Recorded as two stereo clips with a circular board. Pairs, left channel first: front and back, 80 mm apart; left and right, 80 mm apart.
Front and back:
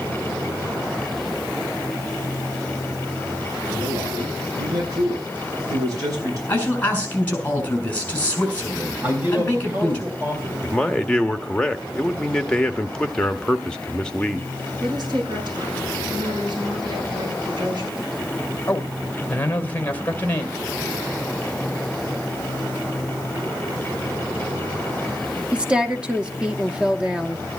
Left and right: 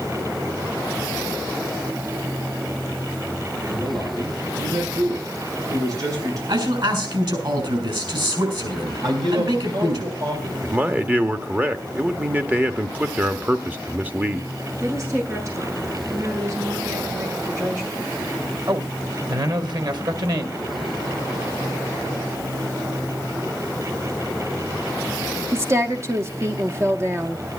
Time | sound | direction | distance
3.7 | a man speaking | 135° right | 9.5 m
6.5 | a man speaking | 70° right | 6 m
9.0 | a man speaking | 115° right | 3.5 m
10.6 | a man speaking | 65° right | 0.9 m
14.8 | a woman speaking | 145° right | 10 m
18.7 | a man speaking | 65° right | 2.0 m
25.5 | a woman speaking | 110° right | 0.9 m